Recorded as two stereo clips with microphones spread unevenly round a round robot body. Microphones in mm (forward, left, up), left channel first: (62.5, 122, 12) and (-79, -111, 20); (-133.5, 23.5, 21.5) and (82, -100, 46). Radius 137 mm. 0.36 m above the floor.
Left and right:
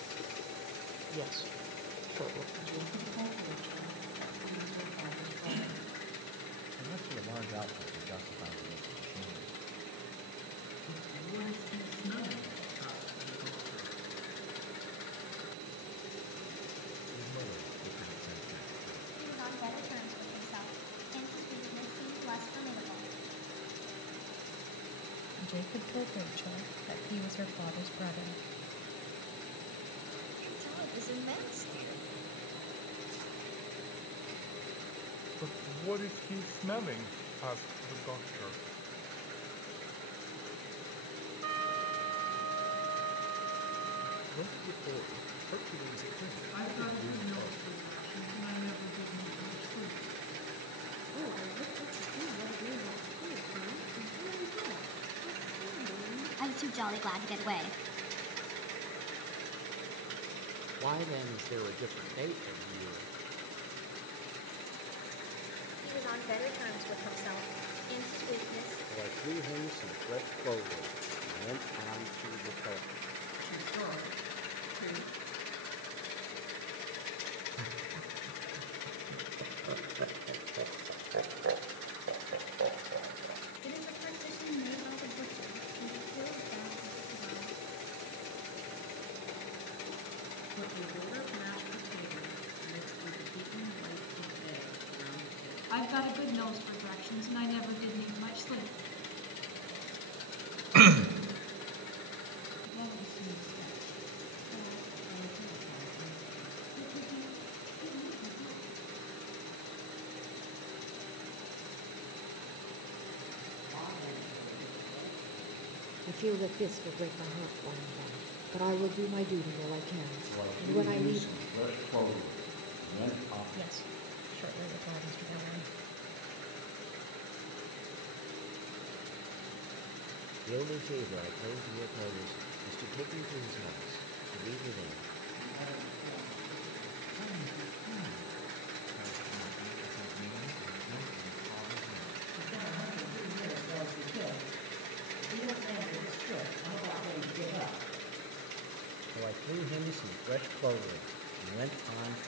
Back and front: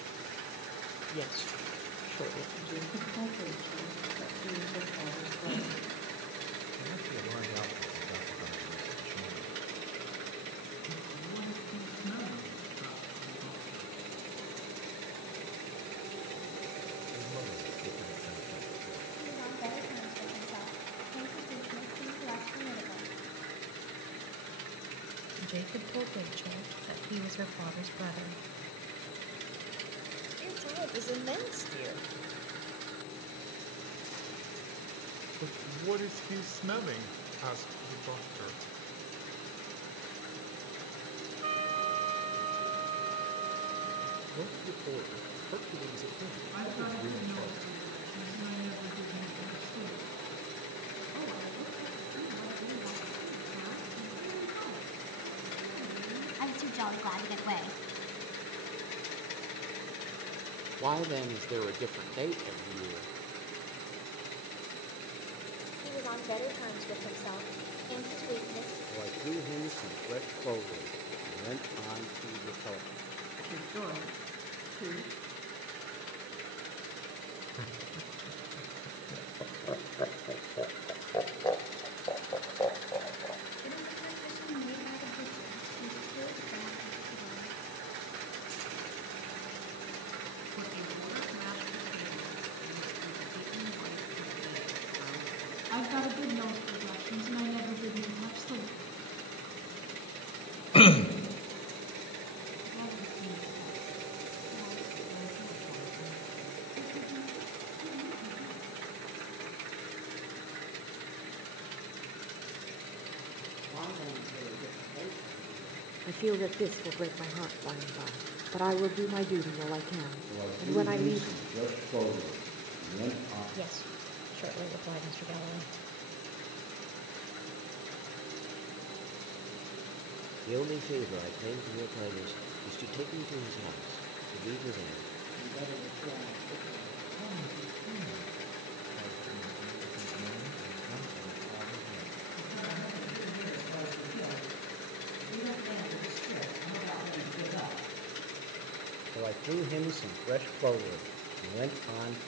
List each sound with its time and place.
1.1 s a woman speaking: 175° left, 1.0 m
2.5 s a woman speaking: 135° right, 10 m
5.5 s throat clearing: 135° right, 7 m
6.8 s a man speaking: 40° right, 2 m
10.9 s a man speaking: 105° left, 5 m
17.1 s a man speaking: 35° left, 1.7 m
19.2 s a woman speaking: 75° left, 3 m
25.4 s a woman speaking: 5° left, 1.5 m
30.4 s a woman speaking: 95° right, 2 m
35.4 s a man speaking: 20° right, 1.2 m
41.4 s a trumpet: 95° right, 3 m
44.3 s a man speaking: 25° left, 1.2 m
46.5 s a woman speaking: 20° left, 5 m
51.1 s a woman speaking: 40° right, 4.5 m
56.4 s a woman speaking: 150° left, 3 m
60.8 s a woman speaking: 95° right, 1.0 m
65.8 s a woman speaking: 90° left, 1.7 m
68.9 s a man speaking: 105° left, 0.8 m
73.4 s a woman speaking: 55° left, 5 m
77.6 s laughter: 145° right, 2 m
83.6 s a woman speaking: 100° left, 2.5 m
90.6 s a woman speaking: straight ahead, 4.5 m
95.7 s a woman speaking: 45° left, 3.5 m
100.7 s throat clearing: 145° right, 0.9 m
102.7 s a woman speaking: 120° left, 3.5 m
106.8 s a woman speaking: 15° left, 5 m
113.7 s a woman speaking: 105° right, 8 m
116.1 s a woman speaking: 115° right, 1.1 m
120.3 s a man speaking: 45° left, 9 m
123.5 s a woman speaking: 85° right, 1.7 m
130.5 s a man speaking: 80° right, 1.1 m
135.4 s a man speaking: 100° right, 8.5 m
137.1 s a man speaking: 35° left, 3 m
142.3 s a man speaking: 175° left, 9 m
149.2 s a man speaking: 80° right, 1.3 m